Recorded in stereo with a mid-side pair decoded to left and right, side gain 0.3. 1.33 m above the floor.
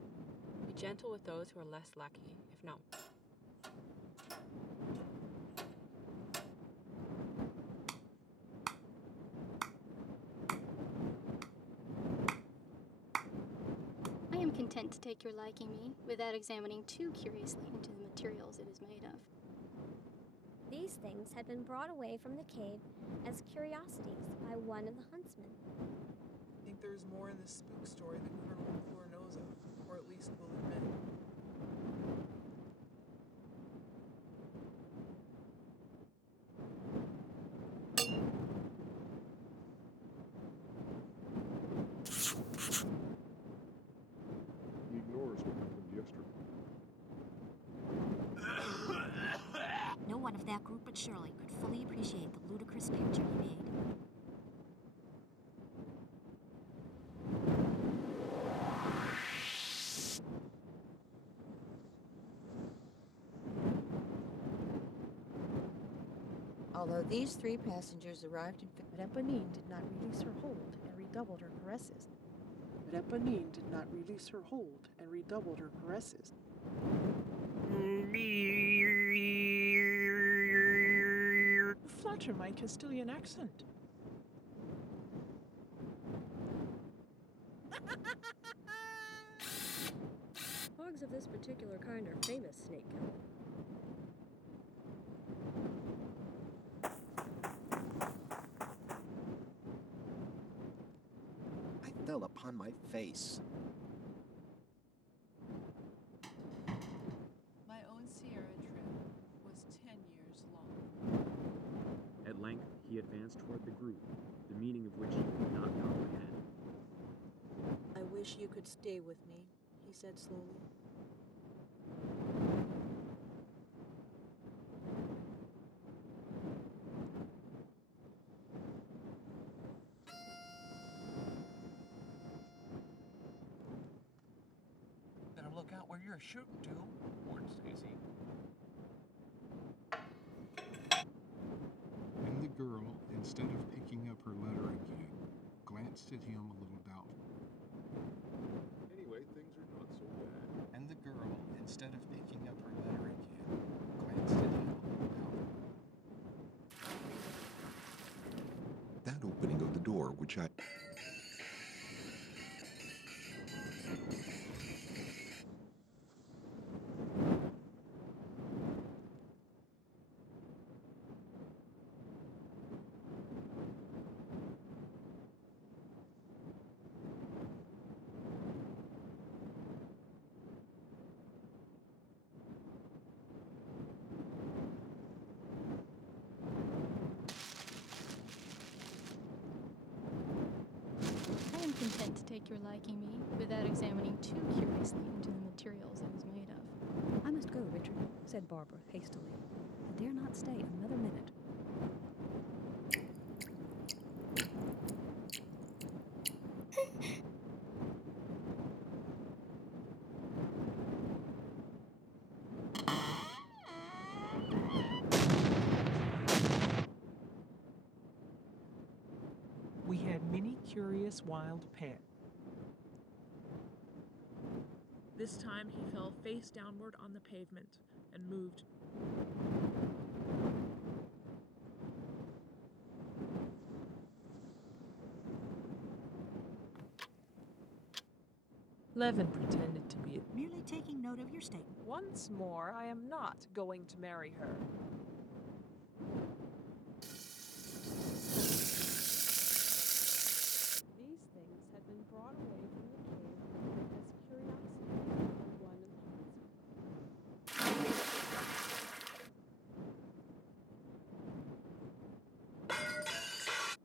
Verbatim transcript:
Be gentle with those who are less lucky, if not. I am content to take your liking me without examining too curiously into the materials it is made of. These things had been brought away from the cave as curiosities by one of the huntsmen. I think there's more in this spook story than Colonel McClure knows of, or at least will admit. He ignores what happened yesterday. No one of that group but Shirley could fully appreciate the ludicrous picture he made. Although these three passengers arrived in but Eponine did not release her hold and redoubled her caresses. But Eponine did not release her hold and redoubled her caresses. Flatter my Castilian accent. Hogs of this particular kind are famous, Snake Killer. I fell upon my face. My own Sierra trip was ten years long. At length, he advanced toward the group, the meaning of which he could not comprehend. I wish you could stay with me, he said slowly. Better look out where you're shooting to, warned Stacy. And the girl, instead of picking up her letter again, glanced at him a little doubtful. Anyway, things are not so bad. And the girl, instead of picking up her letter again, glanced at him a little doubtful. That opening of the door, which I... content to take your liking me without examining too curiously into the materials it was made of. I must go, Richard, said Barbara hastily. I dare not stay another minute. We had many curious wild pets. This time he fell face downward on the pavement and moved. Levin pretended to be merely taking note of your statement. Once more, I am not going to marry her. Brought away from the cave as curiosity by one of the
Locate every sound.
0.7 s a woman speaking: straight ahead
2.9 s a rattle: 35° right
7.9 s a clap: 65° right
14.3 s a woman speaking: 45° left
20.7 s a woman speaking: 40° right
26.7 s a woman speaking: 15° left
38.0 s a bell: 65° right
42.0 s writing: straight ahead
44.9 s a man speaking: 55° left
48.4 s a cough: 10° right
50.1 s a woman speaking: 15° right
56.5 s a whoosh: 40° left
66.7 s a woman speaking: 50° left
68.9 s a woman speaking: 35° left
72.9 s a woman speaking: 65° right
77.7 s singing: 40° right
81.8 s a woman speaking: 30° right
87.7 s laughter: 55° right
89.4 s a drill: 55° left
90.8 s a woman speaking: 15° left
92.2 s cutlery clinking: 30° left
96.8 s running footsteps: 5° left
101.8 s a man speaking: 35° right
106.2 s a rattle: 30° right
107.7 s a woman speaking: 65° left
112.2 s a man speaking: 60° right
118.0 s a woman speaking: 55° right
130.1 s a violin: 10° left
135.4 s a man speaking: 25° left
139.9 s dishes clattering: 5° left
142.2 s a man speaking: 20° left
148.9 s a man speaking: 65° left
150.7 s a man speaking: 60° right
156.7 s a splash: 60° right
159.1 s a man speaking: 55° right
160.6 s breaking glass: 25° right
164.4 s a thud: 40° right
187.3 s crumpling: 60° right
191.5 s a woman speaking: 20° right
197.2 s a woman speaking: 65° left
202.9 s dripping: 15° right
206.7 s a gasp: 5° right
212.7 s a cupboard door: 15° right
215.1 s an explosion: 30° right
219.8 s a woman speaking: 50° right
225.2 s a woman speaking: 10° left
236.8 s ticking: straight ahead
238.9 s a woman speaking: 40° right
240.3 s a man speaking: 10° right
241.8 s a woman speaking: 30° left
247.0 s frying: 70° right
250.9 s a woman speaking: 65° left
257.5 s a splash: 25° right
262.7 s breaking glass: 5° right